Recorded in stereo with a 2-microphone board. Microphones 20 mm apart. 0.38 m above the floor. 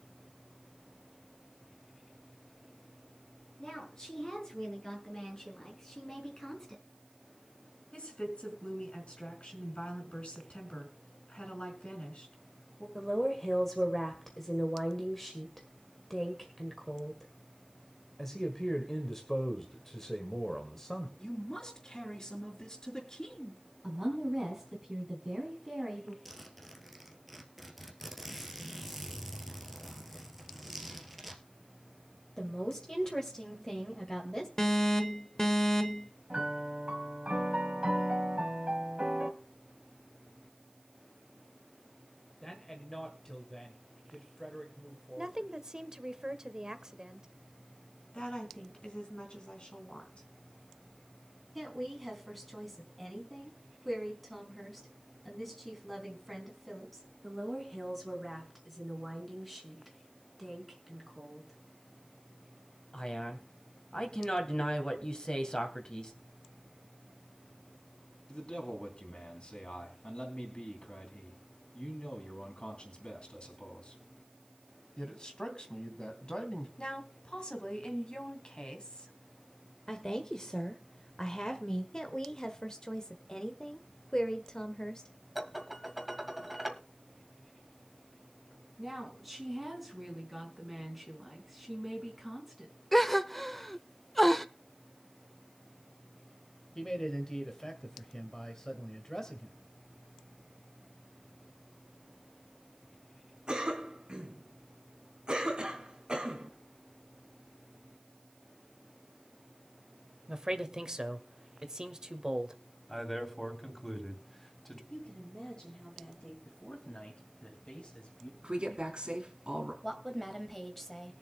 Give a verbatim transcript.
Now, she has really got the man she likes. She may be constant. His fits of gloomy abstraction and violent bursts of temper had alike vanished. The lower hills were wrapped as in a winding sheet, dank and cold. As he appeared indisposed to say more on the summit. You must carry some of this to the king. Among the rest appeared the very fairy who... The most interesting thing about this... Then and not till then did Frederick move forward. Nothing that seemed to refer to the accident. That, I think, is as much as I shall want. Can't we have first choice of anything? Queried Tom Hurst, a mischief-loving friend of Philip's. The lower hills were wrapped as in a winding sheet, dank and cold. Ion, I cannot deny what you say, Socrates. To the devil with you, man, say I, and let me be, cried he. You know your own conscience best, I suppose. Yet it strikes me that dining... Now, possibly in your case... I thank you, sir. I have me. Can't we have first choice of anything? Queried Tom Hurst. Now, she has really got the man she likes. She may be constant. He made it indeed effective for him by suddenly addressing him. I'm afraid to think so. It seems too bold. I therefore concluded to... You can imagine how bad they... The fourth night, the face as beautiful... If we get back safe, all right. What would Madame Page say?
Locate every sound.
3.6 s a woman speaking: 35° left (ahead or behind), 6.5 m; by 6.8 s 20° left (ahead or behind), 4.5 m
7.9 s a woman speaking: 70° left (ahead or behind), 5 m
12.9 s a woman speaking: 10° left (ahead or behind), 1.8 m
18.2 s a man speaking: 20° left (ahead or behind), 1.6 m
21.2 s a man speaking: 35° left (ahead or behind), 3.5 m
23.8 s a woman speaking: 20° right (ahead or behind), 3 m
26.2 s a zipper: centre (ahead or behind), 2 m
32.4 s a woman speaking: 30° left (ahead or behind), 2 m
34.6 s an alarm: 20° left (ahead or behind), 1.1 m
36.3 s a piano: 60° right (ahead or behind), 2.5 m
42.4 s a man speaking: 20° left (ahead or behind), 1.8 m
45.2 s a woman speaking: 35° right (ahead or behind), 1.1 m
48.1 s a woman speaking: 55° left (ahead or behind), 4 m
51.5 s a woman speaking: centre (ahead or behind), 4 m
57.2 s a woman speaking: centre (ahead or behind), 5 m
62.9 s a man speaking: 45° left (ahead or behind), 2.5 m
68.3 s a man speaking: 55° left (ahead or behind), 3.5 m
75.0 s a man speaking: 40° left (ahead or behind), 2.5 m
76.8 s a woman speaking: 45° left (ahead or behind), 2.5 m
79.9 s a woman speaking: 30° left (ahead or behind), 1.0 m
81.9 s a woman speaking: 30° left (ahead or behind), 0.9 m
85.3 s dishes clattering: 5° right (ahead or behind), 1.6 m
88.8 s a woman speaking: centre (ahead or behind), 4.5 m
92.9 s a gasp: 10° left (ahead or behind), 0.6 m
96.8 s a man speaking: 25° left (ahead or behind), 1.6 m
103.5 s a cough: 50° right (ahead or behind), 3.5 m
110.3 s a man speaking: 35° right (ahead or behind), 1.3 m
112.9 s a man speaking: 10° left (ahead or behind), 3 m
114.9 s a woman speaking: 45° left (ahead or behind), 8 m
116.5 s a man speaking: 60° left (ahead or behind), 3 m
118.4 s a woman speaking: 55° right (ahead or behind), 3 m
119.8 s a woman speaking: 10° left (ahead or behind), 2 m